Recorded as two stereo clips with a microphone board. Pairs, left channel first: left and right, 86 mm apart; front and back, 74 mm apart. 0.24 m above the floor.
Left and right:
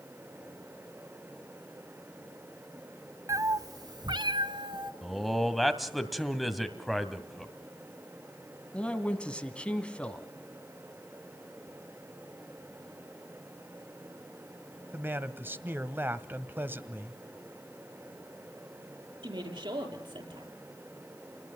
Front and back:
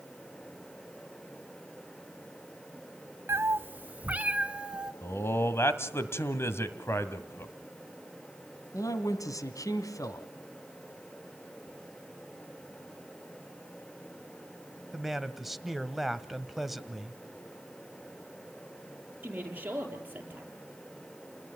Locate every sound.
3.3 s a cat meowing: 130° right, 0.7 m; by 4.9 s 100° right, 1.3 m
5.0 s a man speaking: straight ahead, 1.8 m
8.7 s a man speaking: 15° left, 1.9 m
14.9 s a man speaking: 90° right, 1.1 m
19.2 s a woman speaking: 110° right, 6.5 m